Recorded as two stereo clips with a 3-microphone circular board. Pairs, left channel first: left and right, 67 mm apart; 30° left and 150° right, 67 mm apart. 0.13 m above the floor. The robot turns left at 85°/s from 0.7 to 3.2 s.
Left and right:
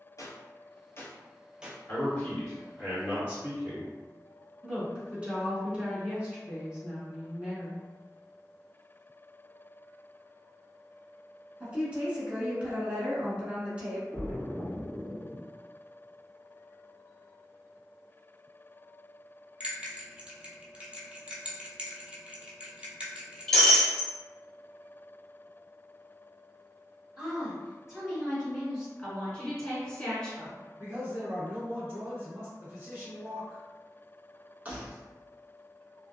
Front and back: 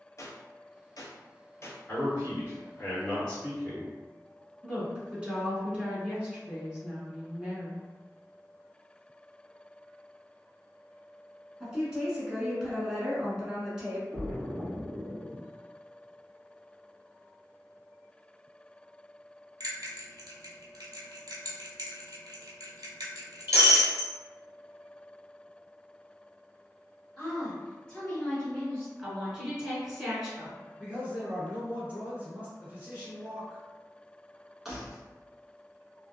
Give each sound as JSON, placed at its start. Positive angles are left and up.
{"t": 0.2, "sound": "a gunshot", "azimuth_deg": 65, "distance_m": 0.5}
{"t": 1.9, "sound": "a man speaking", "azimuth_deg": 70, "distance_m": 1.8}
{"t": 4.6, "sound": "a woman speaking", "azimuth_deg": -110, "distance_m": 1.2}
{"t": 11.6, "sound": "a woman speaking", "azimuth_deg": -90, "distance_m": 1.0}
{"t": 14.1, "sound": "a splash", "azimuth_deg": -105, "distance_m": 1.4}
{"t": 19.6, "sound": "a bell", "azimuth_deg": -165, "distance_m": 0.6}
{"t": 23.5, "sound": "breaking glass", "azimuth_deg": 170, "distance_m": 1.0}
{"t": 27.2, "sound": "a woman speaking", "azimuth_deg": -30, "distance_m": 1.7}
{"t": 29.0, "sound": "a woman speaking", "azimuth_deg": 145, "distance_m": 1.3}
{"t": 30.8, "sound": "a man speaking", "azimuth_deg": -95, "distance_m": 1.8}
{"t": 34.6, "sound": "keys jangling", "azimuth_deg": -70, "distance_m": 1.1}